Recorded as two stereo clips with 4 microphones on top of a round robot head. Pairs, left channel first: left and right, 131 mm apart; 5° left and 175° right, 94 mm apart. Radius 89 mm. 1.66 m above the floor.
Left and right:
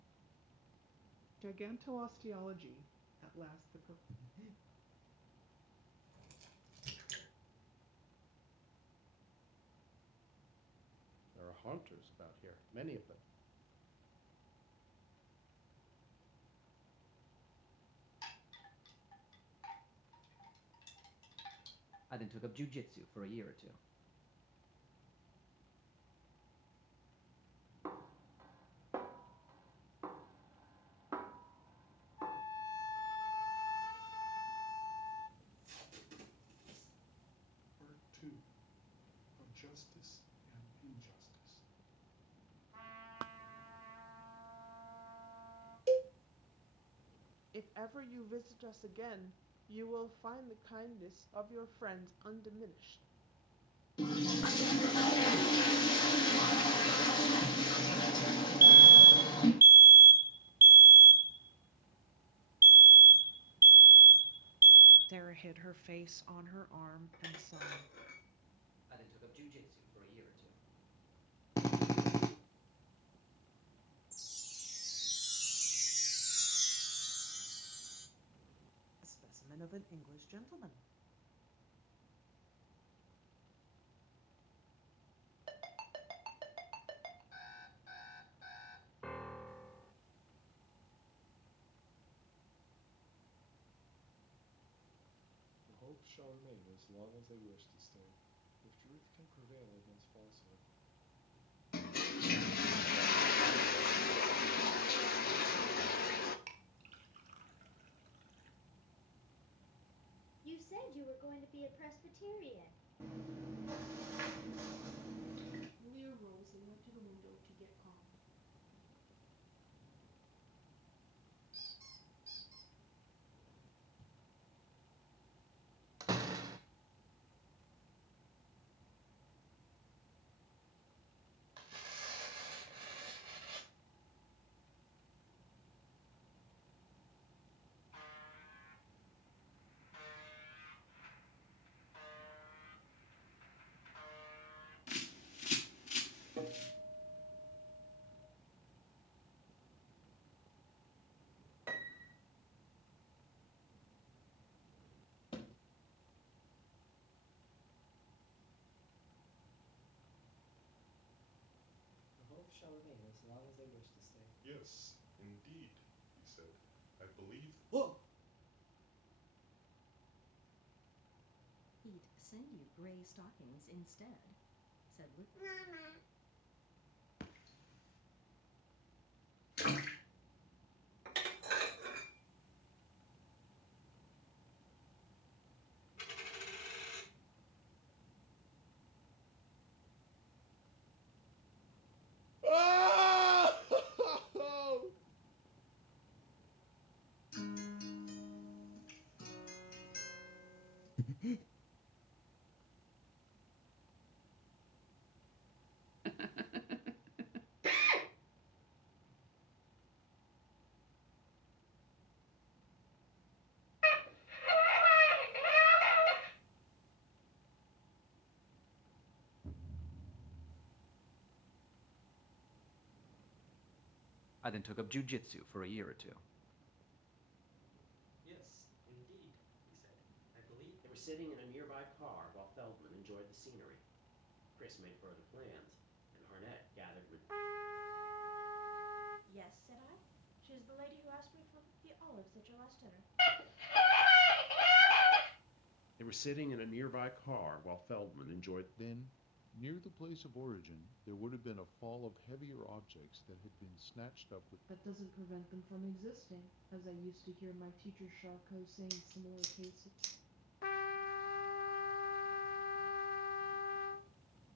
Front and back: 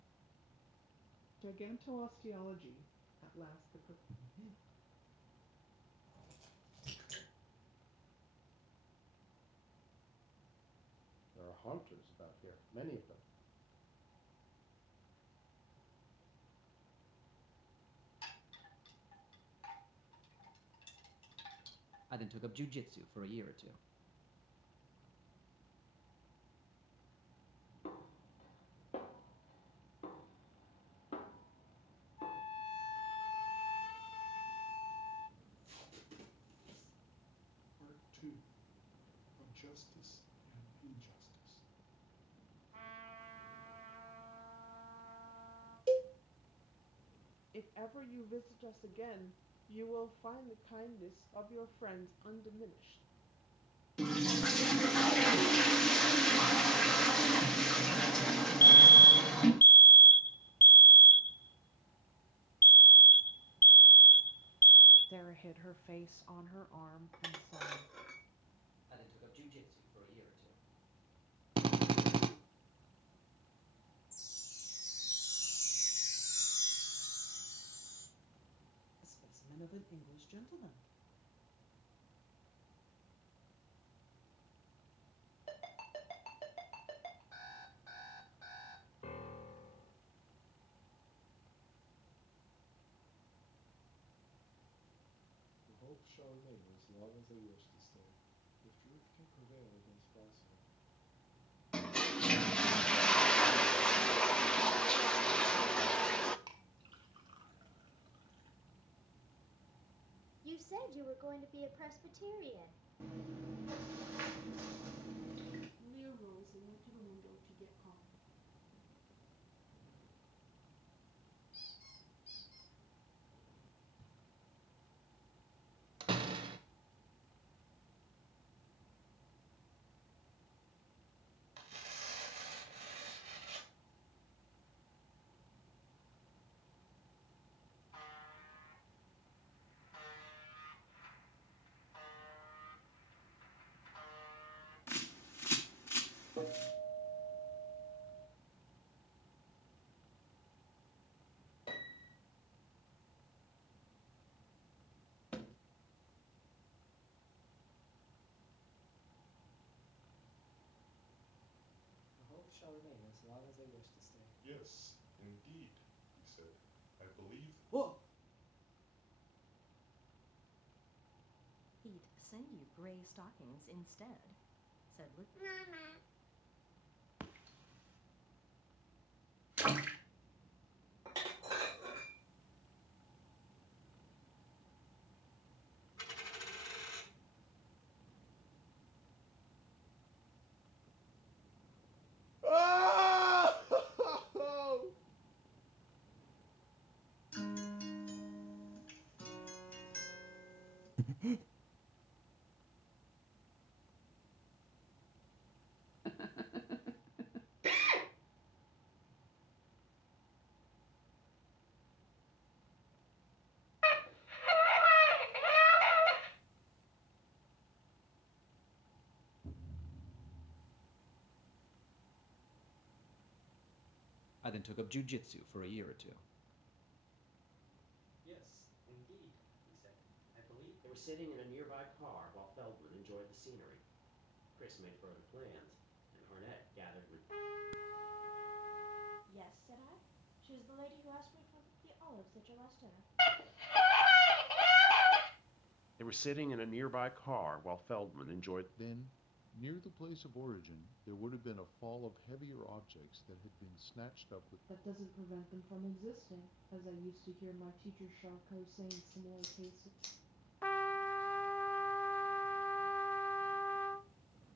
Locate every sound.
1.4 s a woman speaking: 5° left, 0.6 m; by 4.0 s 60° right, 1.4 m
4.1 s breathing: 120° right, 1.2 m
6.0 s a crack: 85° right, 3 m
11.3 s a man speaking: 55° right, 1.3 m
18.2 s a chime: 35° left, 4.5 m
22.1 s a man speaking: 175° left, 0.8 m
27.9 s a snare drum: 20° right, 0.8 m
32.2 s a flute: 25° left, 0.6 m
35.4 s tape being pulled: 130° right, 4 m
37.8 s a man speaking: 30° left, 3.5 m
42.7 s a trumpet: 155° right, 2.5 m
45.9 s a cowbell: 130° right, 0.8 m
47.5 s a woman speaking: 40° right, 0.8 m
54.0 s a toilet flushing: 85° left, 1.1 m
58.6 s a fire alarm: 35° right, 1.1 m
65.1 s a woman speaking: 70° right, 0.7 m
67.1 s dishes clattering: 95° left, 1.7 m
68.9 s a man speaking: 125° right, 4 m
71.6 s a drill: 165° left, 0.7 m
74.1 s a chime: straight ahead, 0.7 m
79.0 s a woman speaking: 15° right, 1.7 m
85.5 s a ringtone: 45° right, 1.8 m
87.3 s an alarm clock: 65° left, 4 m
89.0 s a piano: 5° left, 0.6 m
95.7 s a man speaking: 40° right, 1.9 m
101.7 s a toilet flushing: 90° left, 0.8 m
106.5 s a clink: 120° right, 0.6 m
110.4 s a woman speaking: 135° left, 1.4 m
113.0 s chewing: 145° right, 1.1 m
115.8 s a woman speaking: 130° right, 4 m
121.5 s a squeak: 25° right, 2.5 m
124.0 s a thud: 50° left, 5.5 m
126.0 s a door slam: 155° right, 0.6 m
131.6 s tearing paper: 150° right, 2 m
137.9 s a buzzer: 50° left, 5 m
144.9 s a bird: 70° left, 1.7 m
146.4 s a guitar: 120° right, 4 m
151.7 s a piano: 20° right, 1.2 m
155.3 s a thud: 75° left, 1.3 m
162.2 s a man speaking: 60° left, 3.5 m
164.4 s a man speaking: 135° right, 3 m
167.7 s a shout: 75° right, 0.6 m
171.8 s a woman speaking: 80° left, 1.7 m
175.3 s a child speaking: 55° left, 0.7 m
177.2 s a splash: 120° left, 1.3 m
181.1 s dishes clattering: 105° right, 2 m
186.0 s a dropped coin: 60° left, 5.5 m
192.4 s crying: 115° right, 0.6 m
197.3 s a guitar: 80° left, 5.5 m
201.0 s breathing: 120° left, 0.6 m
206.1 s laughter: 60° right, 1.1 m
207.6 s a drill: 145° right, 2 m
213.8 s a scream: 75° left, 5.5 m
219.4 s a thud: 25° right, 1.2 m
224.4 s a man speaking: 10° left, 0.8 m
228.2 s a man speaking: 105° right, 4.5 m
230.8 s a man speaking: 125° right, 3.5 m
237.3 s a trumpet: 20° right, 1.5 m
239.3 s a woman speaking: 120° right, 2 m
243.2 s a scream: 55° left, 5.5 m
246.0 s a man speaking: 85° left, 0.9 m
248.8 s a man speaking: 40° left, 0.6 m
254.7 s a woman speaking: 120° right, 1.7 m
258.9 s scissors: 50° right, 1.2 m
260.6 s a trumpet: 80° left, 0.6 m